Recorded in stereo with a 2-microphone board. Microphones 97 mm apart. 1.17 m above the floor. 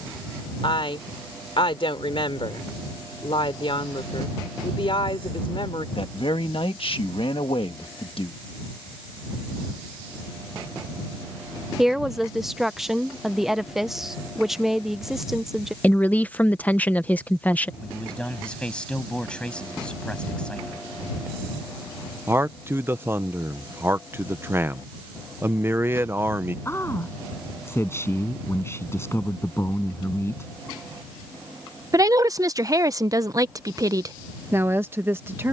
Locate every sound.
0.6 s a woman speaking: 60° left (ahead or behind)
6.0 s a man speaking: 65° left (ahead or behind)
11.8 s a woman speaking: 5° right (ahead or behind)
15.8 s a woman speaking: 15° left (ahead or behind)
17.8 s a man speaking: 10° left (ahead or behind)
22.3 s a man speaking: 25° right (ahead or behind)
26.6 s a man speaking: 25° left (ahead or behind)
31.9 s a woman speaking: 35° right (ahead or behind)
34.5 s a woman speaking: 25° right (ahead or behind)